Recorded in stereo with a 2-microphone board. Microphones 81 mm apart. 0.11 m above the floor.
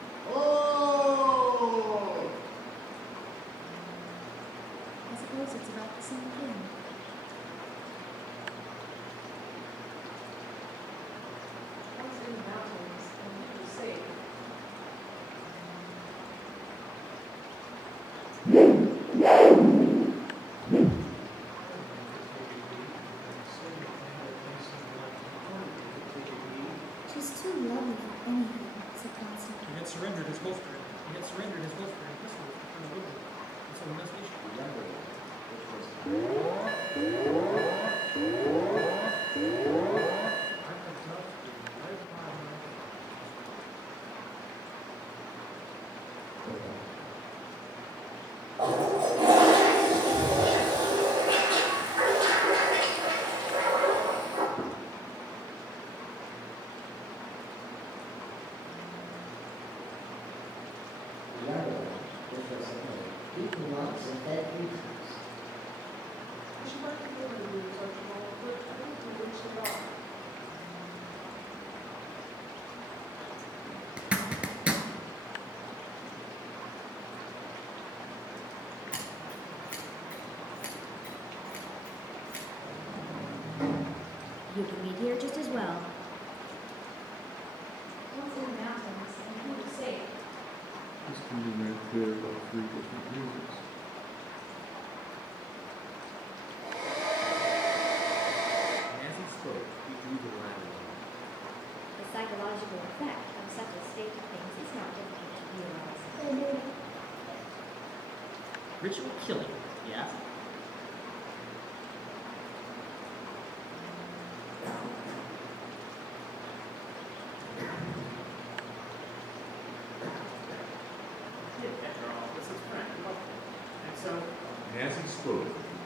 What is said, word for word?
Oh! I suppose it's about the same thing. Once in the mountains, and you were safe. She's too lovely for anything, said Constance. He had surrendered his Wolfgren. He had surrendered his Wolfgren and Crystal for the Wolfgren. And so he must issue. Remember, you can meet here just as well. Once in the mountains, and who is safe? This can be made clear about three different reasons. And as he spoke, he drew the line along. The psychological effect of such a state of things is not difficult to realize. Ritual killing, yeah? And as he spoke,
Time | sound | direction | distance
0.2 | a shout | 75° right (ahead or behind) | 5 m
5.1 | a woman speaking | centre (ahead or behind) | 1.2 m
12.0 | a woman speaking | 40° right (ahead or behind) | 5.5 m
18.4 | a whoosh | centre (ahead or behind) | 0.6 m
21.6 | a man speaking | centre (ahead or behind) | 4.5 m
25.5 | a man speaking | 40° right (ahead or behind) | 4.5 m
27.1 | a woman speaking | 50° left (ahead or behind) | 1.8 m
29.7 | a man speaking | 5° left (ahead or behind) | 1.4 m
31.0 | a man speaking | 15° right (ahead or behind) | 1.1 m
34.4 | a man speaking | 10° right (ahead or behind) | 2 m
36.1 | an alarm | 10° left (ahead or behind) | 1.5 m
40.6 | a man speaking | 25° right (ahead or behind) | 1.5 m
46.4 | laughter | 65° right (ahead or behind) | 2.5 m
48.6 | a toilet flushing | 70° right (ahead or behind) | 1.9 m
54.6 | a gunshot | 10° left (ahead or behind) | 1.8 m
61.3 | a man speaking | 65° right (ahead or behind) | 3 m
66.5 | a woman speaking | 45° right (ahead or behind) | 5 m
69.6 | a finger snap | 15° left (ahead or behind) | 2 m
74.0 | a zipper | 15° right (ahead or behind) | 1.2 m
78.9 | scissors | 15° left (ahead or behind) | 2 m
82.6 | a sliding door | 45° right (ahead or behind) | 5 m
84.5 | a woman speaking | centre (ahead or behind) | 1.1 m
88.1 | a woman speaking | 10° right (ahead or behind) | 3 m
91.1 | a man speaking | 15° left (ahead or behind) | 1.5 m
96.4 | a hair dryer | 65° right (ahead or behind) | 4 m
98.9 | a man speaking | 25° left (ahead or behind) | 1.3 m
102.0 | a woman speaking | 20° left (ahead or behind) | 1.8 m
105.9 | a child speaking | 30° right (ahead or behind) | 4.5 m
108.8 | a man speaking | 20° right (ahead or behind) | 1.1 m
114.6 | a cough | 55° right (ahead or behind) | 4 m
121.4 | a man speaking | 55° right (ahead or behind) | 4 m
124.7 | a man speaking | 20° left (ahead or behind) | 2 m